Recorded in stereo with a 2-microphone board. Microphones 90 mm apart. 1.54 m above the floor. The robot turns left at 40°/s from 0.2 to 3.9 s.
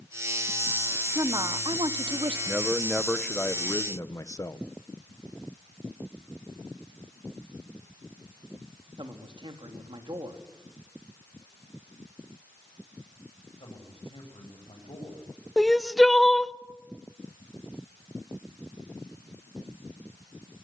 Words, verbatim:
Grandma, I want you to wish... Never, never should I have risen of myself. Someone was tampering with my door. Someone was tampering with my door. Please don't!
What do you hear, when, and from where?
1.1 s a woman speaking: 45° right, 1.1 m; by 2.4 s 90° right, 1.1 m
2.5 s a man speaking: 160° right, 1.1 m; by 4.6 s 140° left, 1.1 m
9.0 s a man speaking: 70° right (ahead or behind), 3.5 m
13.6 s a man speaking: 85° left, 8.5 m
15.6 s crying: 5° left (ahead or behind), 0.6 m